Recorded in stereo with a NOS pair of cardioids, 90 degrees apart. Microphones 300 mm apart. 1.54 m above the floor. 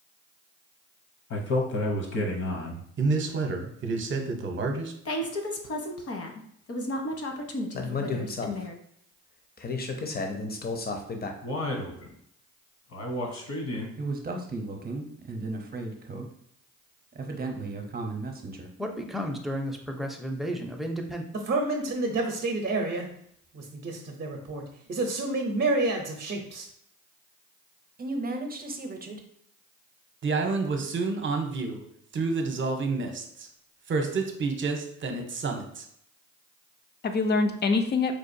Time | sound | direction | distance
1.3 | a man speaking | 55° left | 0.9 m
3.0 | a man speaking | 40° right | 0.8 m
5.0 | a woman speaking | 50° left | 0.9 m
7.7 | a man speaking | 35° left | 0.7 m
11.4 | a man speaking | 60° left | 1.1 m
14.0 | a man speaking | 30° right | 0.8 m
18.8 | a man speaking | straight ahead | 0.6 m
21.3 | a man speaking | 35° right | 0.7 m
28.0 | a woman speaking | 30° right | 0.8 m
30.2 | a man speaking | 40° right | 0.8 m
37.0 | a woman speaking | 35° left | 0.5 m